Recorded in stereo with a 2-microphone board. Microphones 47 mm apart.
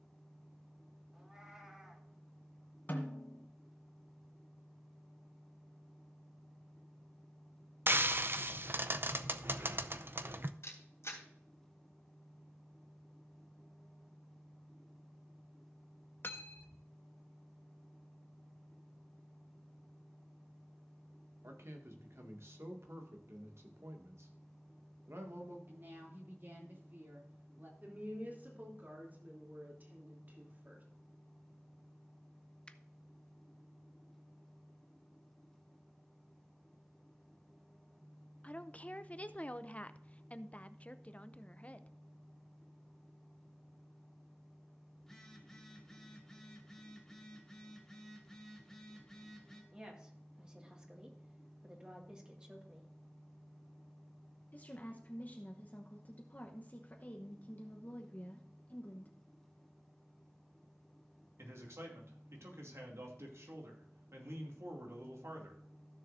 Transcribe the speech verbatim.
Our camp is becoming so perfect in its appointments that I'm almost... And now he began to fear. Let the municipal guardsmen were attended to first. I don't care if it is my old hat. And Bab jerked it onto her head. Yes, I said huskily, but a dry biscuit choked me. Istram asked permission of his uncle to depart and seek for aid in the kingdom of Lloygria, England. In his excitement, he took his hand off Dick's shoulder and leaned forward a little farther.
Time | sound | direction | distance
1.1 | a cat meowing | 10° right (ahead or behind) | 1.6 m
2.9 | a snare drum | 40° left (ahead or behind) | 2 m
7.9 | frying | 50° right (ahead or behind) | 0.5 m
10.6 | a camera shutter | 70° left (ahead or behind) | 3 m
16.2 | cutlery clinking | 50° left (ahead or behind) | 1.0 m
21.4 | a man speaking | 70° right (ahead or behind) | 1.9 m
25.7 | a woman speaking | 50° right (ahead or behind) | 2.5 m
27.8 | a woman speaking | 35° right (ahead or behind) | 3 m
32.7 | a finger snap | 20° left (ahead or behind) | 0.6 m
38.4 | a woman speaking | 30° left (ahead or behind) | 0.5 m
45.0 | a phone buzzing | 10° left (ahead or behind) | 2.5 m
49.7 | a woman speaking | 15° right (ahead or behind) | 2 m
54.5 | a woman speaking | 35° left (ahead or behind) | 0.9 m
61.4 | a man speaking | 75° right (ahead or behind) | 2.5 m